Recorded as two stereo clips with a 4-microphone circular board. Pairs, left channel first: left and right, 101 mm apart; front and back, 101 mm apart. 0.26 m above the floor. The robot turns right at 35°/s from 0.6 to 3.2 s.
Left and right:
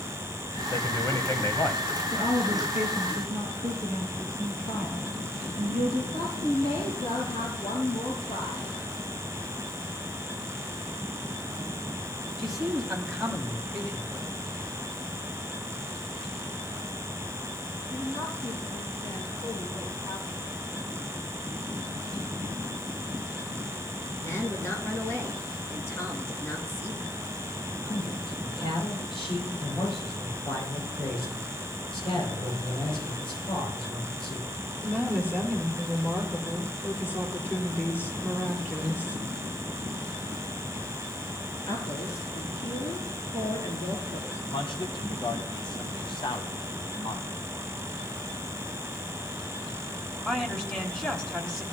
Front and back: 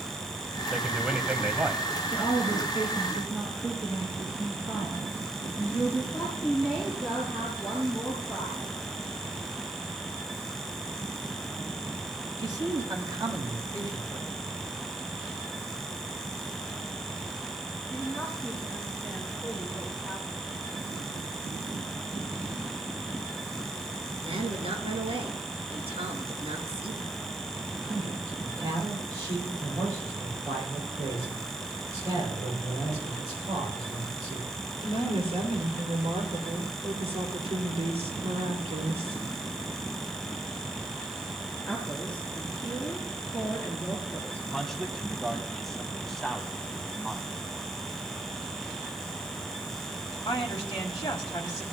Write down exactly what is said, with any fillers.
They can do anything they like. All of this business is not quick enough for some fire. And you'll be trust we may as well have one more fry. She seems uncommonly efficient. I'm not going to understand fully what is happening. Man would not run away, and Tom did not see him. Hundreds of cattle, sheep, and horses were fighting like crazy, scattered over the landscape as far as one could see. None is eminently remarkable, but this opportunities miraculous. Apples, peas, corn, and watermelons munched it in the garden as something sour and hot. I understand just how to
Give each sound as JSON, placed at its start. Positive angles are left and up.
{"t": 0.7, "sound": "a man speaking", "azimuth_deg": 90, "distance_m": 1.0}
{"t": 2.1, "sound": "a woman speaking", "azimuth_deg": 75, "distance_m": 3.0}
{"t": 6.1, "sound": "a woman speaking", "azimuth_deg": 95, "distance_m": 5.5}
{"t": 12.4, "sound": "a man speaking", "azimuth_deg": -175, "distance_m": 2.0}
{"t": 17.9, "sound": "a woman speaking", "azimuth_deg": 90, "distance_m": 4.5}
{"t": 24.2, "sound": "a woman speaking", "azimuth_deg": 155, "distance_m": 3.0}
{"t": 27.9, "sound": "a man speaking", "azimuth_deg": 130, "distance_m": 8.5}
{"t": 34.8, "sound": "a woman speaking", "azimuth_deg": 160, "distance_m": 4.5}
{"t": 41.7, "sound": "a woman speaking", "azimuth_deg": 75, "distance_m": 3.5}
{"t": 44.5, "sound": "a man speaking", "azimuth_deg": 85, "distance_m": 1.4}
{"t": 50.2, "sound": "a woman speaking", "azimuth_deg": 15, "distance_m": 1.3}